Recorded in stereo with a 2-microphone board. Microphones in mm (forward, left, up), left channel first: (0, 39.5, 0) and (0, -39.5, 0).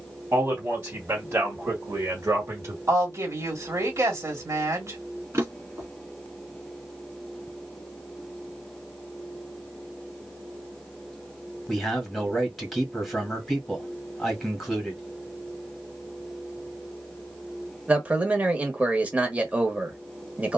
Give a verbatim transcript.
All at once he bent down quickly and dropping to... I'll give you three guesses, Madge. We have no right to keep her from her people, I concluded. The preliminary inquiry is not yet over, Nicholas.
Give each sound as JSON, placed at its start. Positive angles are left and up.
{"t": 0.3, "sound": "a man speaking", "side_deg": -30, "distance_m": 1.9}
{"t": 2.9, "sound": "a woman speaking", "side_deg": -35, "distance_m": 1.7}
{"t": 5.3, "sound": "a drawer", "side_deg": -35, "distance_m": 1.6}
{"t": 11.7, "sound": "a man speaking", "side_deg": 0, "distance_m": 1.9}
{"t": 17.9, "sound": "a man speaking", "side_deg": -15, "distance_m": 1.0}